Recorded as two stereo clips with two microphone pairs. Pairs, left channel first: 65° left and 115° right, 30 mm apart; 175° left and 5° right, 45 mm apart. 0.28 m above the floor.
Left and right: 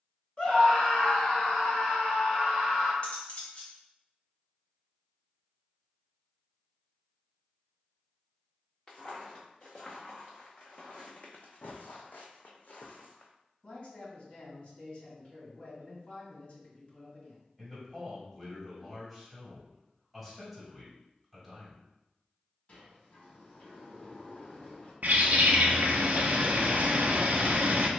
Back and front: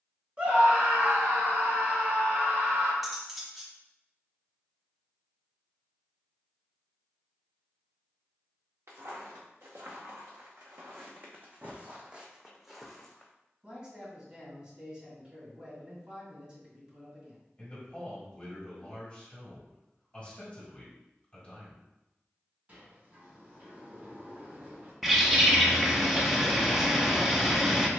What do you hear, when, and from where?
0.4 s a scream: 30° left, 1.2 m; by 2.9 s 5° right, 2 m
3.0 s cutlery clinking: 75° left, 0.8 m
8.9 s footsteps: straight ahead, 2.0 m; by 13.3 s 95° left, 1.0 m
13.6 s a man speaking: 50° left, 1.9 m
17.6 s a man speaking: 155° left, 1.5 m
22.7 s a sliding door: 30° left, 1.7 m
25.0 s a bird: 95° right, 0.6 m